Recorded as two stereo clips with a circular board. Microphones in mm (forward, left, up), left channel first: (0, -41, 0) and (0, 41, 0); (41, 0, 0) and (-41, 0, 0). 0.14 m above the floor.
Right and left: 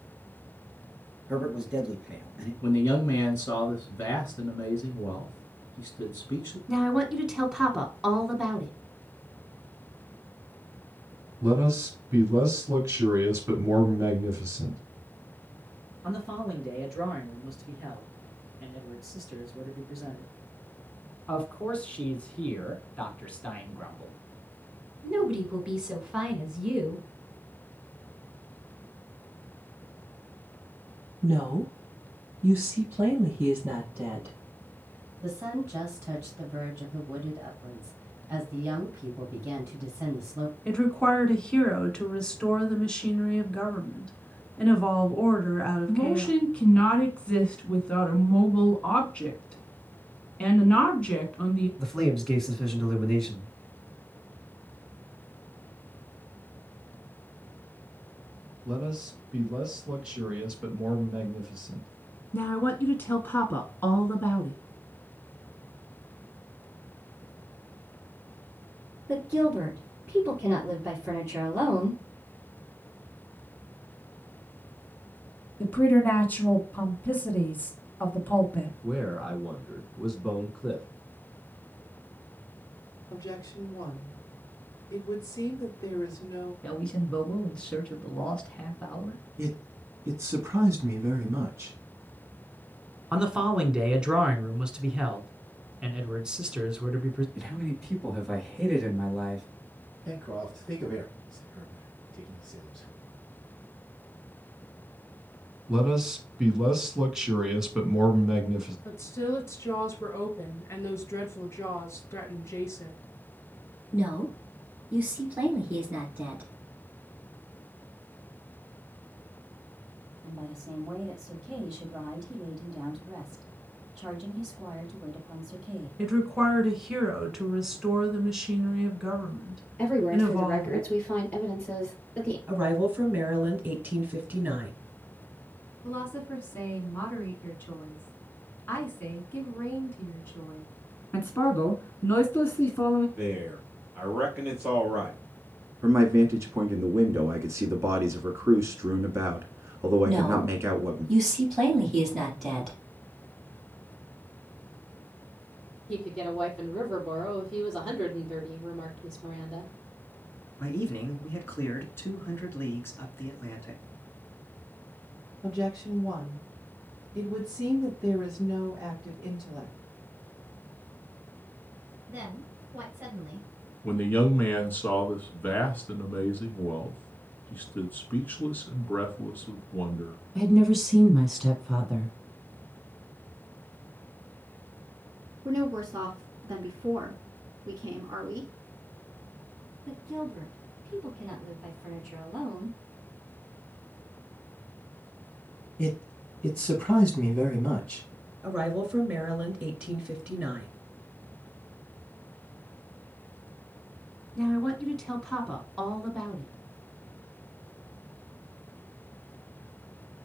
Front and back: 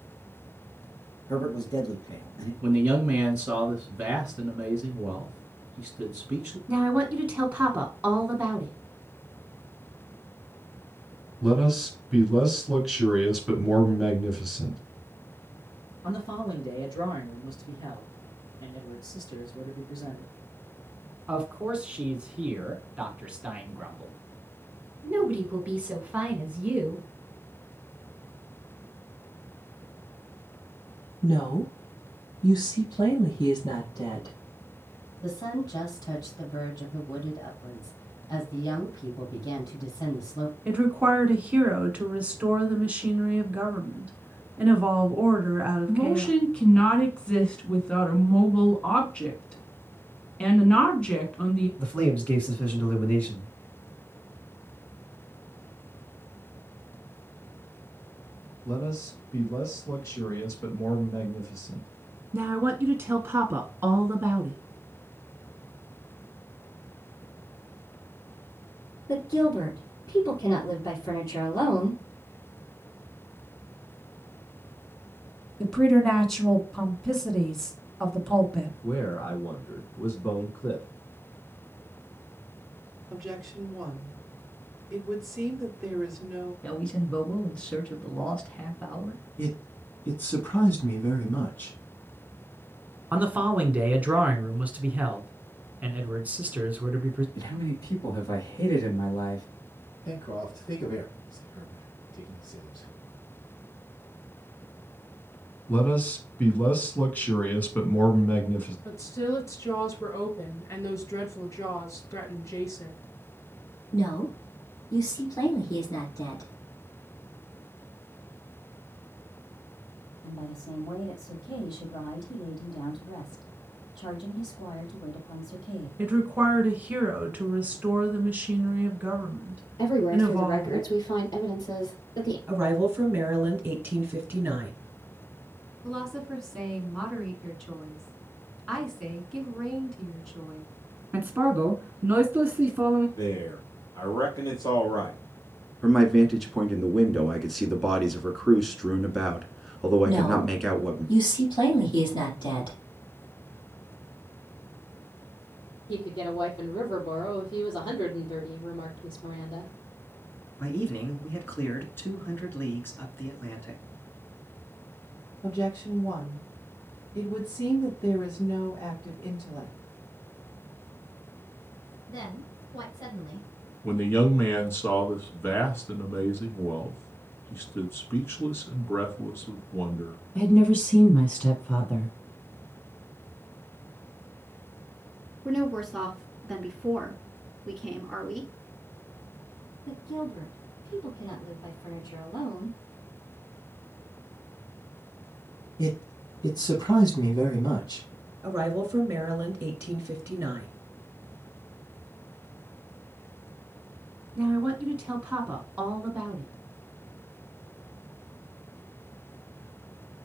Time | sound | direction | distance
1.3 | a man speaking | 15° left | 2 m
2.6 | a man speaking | 125° right | 1.4 m
6.7 | a woman speaking | 155° left | 1.1 m
11.4 | a man speaking | 95° left | 1.8 m
16.0 | a man speaking | straight ahead | 2.5 m
21.3 | a man speaking | 130° right | 1.1 m
25.0 | a woman speaking | 150° left | 1.5 m
31.2 | a woman speaking | 25° left | 3 m
35.2 | a woman speaking | 25° left | 3.5 m
40.6 | a woman speaking | 150° right | 1.1 m
45.9 | a woman speaking | 45° right | 1.0 m
51.8 | a man speaking | 10° right | 1.7 m
58.6 | a man speaking | 20° left | 1.6 m
62.3 | a woman speaking | 135° right | 1.5 m
69.1 | a woman speaking | 20° left | 2.5 m
75.6 | a woman speaking | 75° right | 1.1 m
78.8 | a man speaking | 5° right | 1.3 m
83.1 | a woman speaking | 90° right | 1.5 m
86.6 | a man speaking | 40° right | 1.1 m
89.4 | a man speaking | 55° left | 2.5 m
93.1 | a man speaking | 150° left | 1.0 m
97.3 | a man speaking | 5° left | 2.5 m
100.0 | a man speaking | 10° right | 2 m
105.7 | a man speaking | 20° left | 1.2 m
108.8 | a woman speaking | 40° right | 1.9 m
113.9 | a woman speaking | 30° left | 2 m
120.2 | a woman speaking | 5° left | 3.5 m
126.0 | a woman speaking | 165° left | 1.4 m
129.8 | a woman speaking | 15° right | 2.5 m
132.5 | a woman speaking | 135° left | 1.8 m
135.8 | a woman speaking | 80° right | 1.3 m
141.1 | a man speaking | 130° right | 1.7 m
143.2 | a man speaking | 20° left | 3 m
145.8 | a man speaking | 85° left | 1.3 m
150.1 | a woman speaking | straight ahead | 3.5 m
155.9 | a woman speaking | straight ahead | 3.5 m
160.6 | a man speaking | 50° right | 1.5 m
165.4 | a woman speaking | 15° left | 2.5 m
172.1 | a woman speaking | 30° left | 3 m
173.8 | a man speaking | 40° right | 1.3 m
180.3 | a woman speaking | straight ahead | 1.3 m
185.4 | a woman speaking | 85° left | 1.2 m
189.9 | a woman speaking | straight ahead | 3 m
195.8 | a man speaking | 15° right | 3 m
198.4 | a woman speaking | 140° left | 1.3 m
204.3 | a woman speaking | 175° right | 1.0 m